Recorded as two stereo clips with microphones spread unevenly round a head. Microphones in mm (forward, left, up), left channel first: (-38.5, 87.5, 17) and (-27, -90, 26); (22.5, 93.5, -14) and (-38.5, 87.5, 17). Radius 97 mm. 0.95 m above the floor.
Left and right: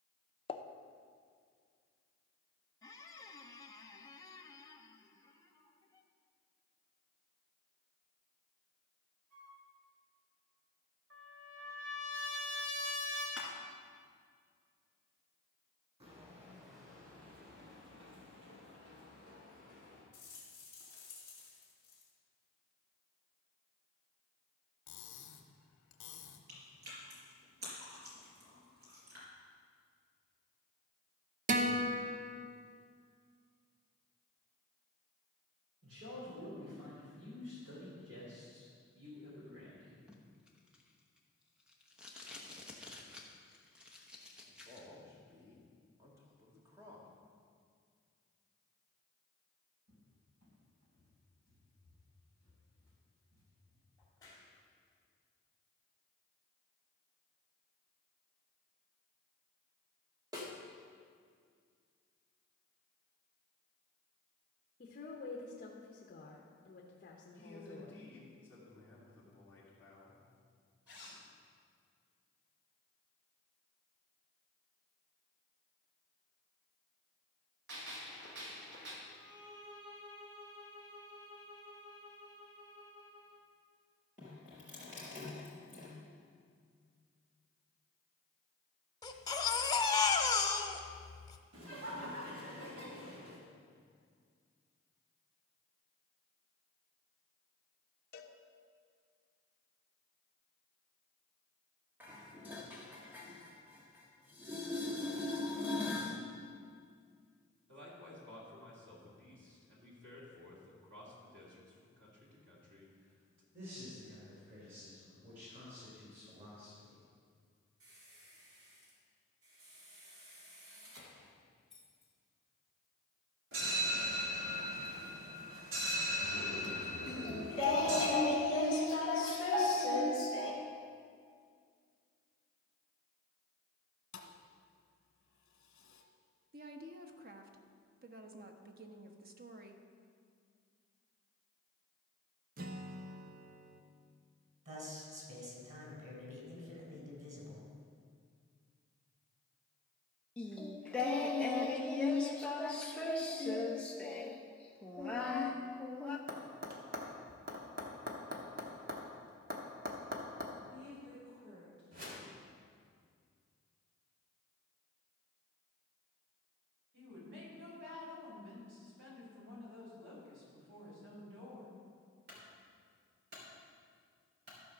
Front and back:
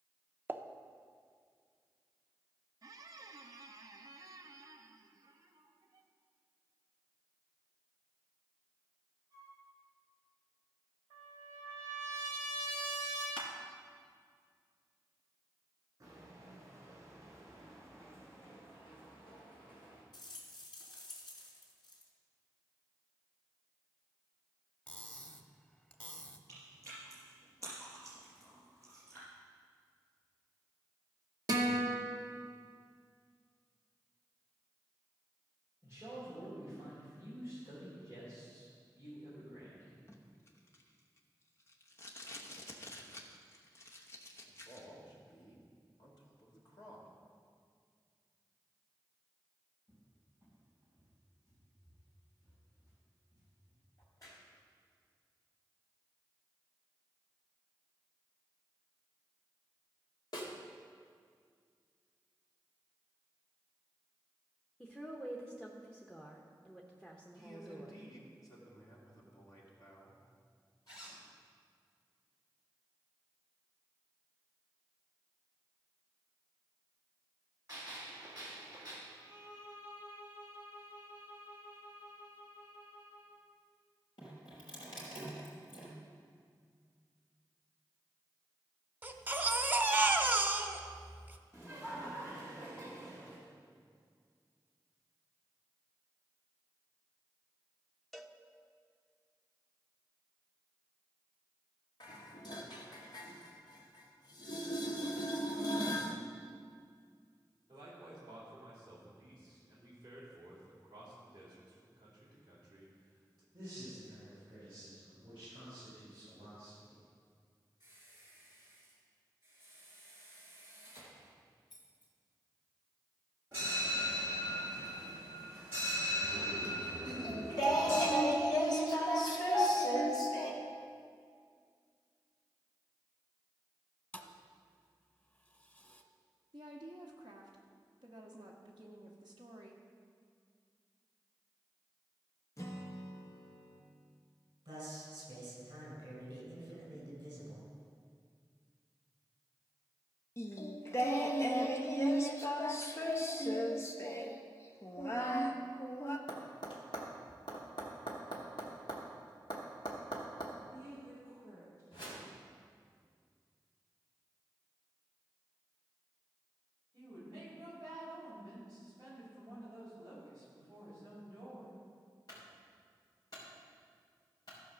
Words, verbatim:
In Shaw's world, we find few studied guests, few epigrams. The ball should be on top of the crop. He threw away the stump of his cigar and went to fasten the hall door. He is indeed, said the man with a polite bow. This is the kind of criticism which constitutes philosophy. The idea of craft, but that is not the beginning of the story. Thus, space and time appear to be infinitely divisible. Y there y espace versus space. He would make no bad omen suspended from one of those locusts before his own door.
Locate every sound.
0.5 s a pop: 100° left, 0.6 m
2.8 s a squeak: 165° left, 0.7 m
9.3 s a flute: 115° right, 4 m
11.1 s a trumpet: 65° right, 4 m
13.4 s crushing: straight ahead, 2.5 m
16.0 s footsteps: 140° right, 3 m; by 20.0 s 30° right, 3 m
20.1 s a rattle: 15° left, 2.5 m
24.9 s cutlery clinking: 80° left, 1.0 m
26.5 s chewing: 80° right, 4 m
31.5 s a guitar: 115° right, 0.9 m
35.8 s a man speaking: 60° right, 3 m
40.1 s tape being pulled: straight ahead, 0.9 m
44.5 s a man speaking: 10° right, 1.8 m
49.9 s a cupboard door: 85° right, 4 m
54.0 s a crack: 20° left, 3 m
60.3 s a snare drum: 15° right, 1.5 m
64.8 s a woman speaking: 65° left, 1.0 m
67.3 s a man speaking: 15° left, 2.5 m
70.9 s a zipper: straight ahead, 4 m
77.7 s a gunshot: 95° right, 2.5 m
79.0 s a violin: 50° right, 1.7 m
84.2 s dripping: 5° right, 4 m
89.0 s a baby crying: 160° left, 0.8 m
91.5 s laughter: 75° right, 1.3 m
98.1 s a cowbell: 75° left, 0.7 m
102.0 s dishes clattering: 5° right, 1.1 m
107.7 s a man speaking: 105° right, 3 m
113.5 s a man speaking: 130° right, 3.5 m
117.8 s a squeak: 60° right, 2 m
121.7 s keys jangling: 5° left, 2 m
123.5 s a bell: 90° right, 2.5 m
127.0 s singing: 25° left, 2 m
129.5 s a piano: 105° right, 4 m
134.1 s a thud: 85° left, 1.3 m
136.5 s a woman speaking: 120° right, 1.0 m
142.6 s a guitar: 40° right, 0.5 m
144.7 s a man speaking: 135° right, 4 m
150.4 s singing: 10° left, 0.7 m
156.3 s tapping: 40° right, 0.9 m
160.6 s a woman speaking: 55° right, 3 m
161.9 s a whoosh: 35° right, 1.9 m
166.9 s a woman speaking: 100° right, 5 m
172.3 s a clunk: 45° right, 3 m